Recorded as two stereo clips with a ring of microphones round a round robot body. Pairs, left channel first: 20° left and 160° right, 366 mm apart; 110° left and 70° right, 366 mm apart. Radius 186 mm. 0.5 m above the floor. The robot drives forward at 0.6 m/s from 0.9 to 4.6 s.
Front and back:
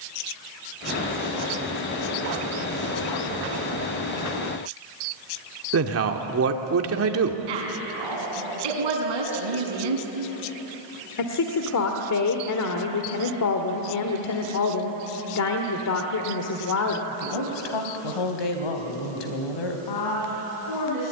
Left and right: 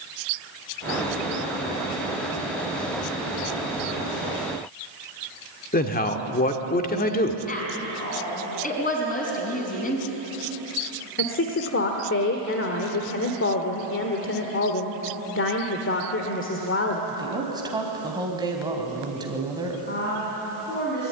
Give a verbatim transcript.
Then how what what can I do? It was a most amusing incident. At six o'clock, Fay and I, Lieutenant Baldwin and Lieutenant Alden, dined with Doctor and Missus Wiley. The others talked the whole day long, one to another. Ah, uh, poor Mister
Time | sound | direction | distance
5.7 | a man speaking | 170° left | 1.8 m
7.5 | a woman speaking | straight behind | 5.5 m
11.2 | a woman speaking | 60° left | 1.7 m
17.1 | a woman speaking | 10° left | 3.5 m
19.9 | a woman speaking | 50° left | 5 m